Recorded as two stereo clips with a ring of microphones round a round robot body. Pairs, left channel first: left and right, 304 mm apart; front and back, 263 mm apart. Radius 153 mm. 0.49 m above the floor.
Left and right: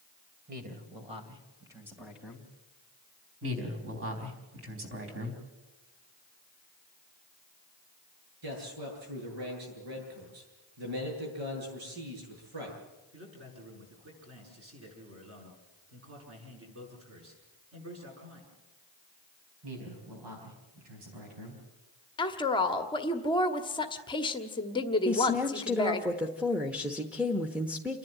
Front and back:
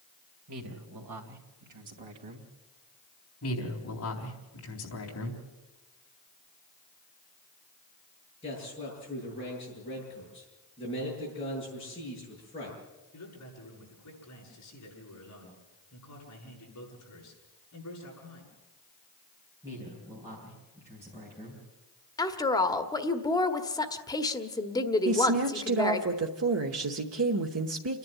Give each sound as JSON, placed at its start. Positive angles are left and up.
{"t": 0.5, "sound": "a man speaking", "azimuth_deg": -145, "distance_m": 2.0}
{"t": 3.4, "sound": "a man speaking", "azimuth_deg": -40, "distance_m": 4.0}
{"t": 8.4, "sound": "a man speaking", "azimuth_deg": -75, "distance_m": 8.5}
{"t": 13.1, "sound": "a man speaking", "azimuth_deg": -45, "distance_m": 7.5}
{"t": 19.6, "sound": "a man speaking", "azimuth_deg": -100, "distance_m": 4.0}
{"t": 22.2, "sound": "a woman speaking", "azimuth_deg": 45, "distance_m": 1.3}
{"t": 25.1, "sound": "a woman speaking", "azimuth_deg": -175, "distance_m": 1.1}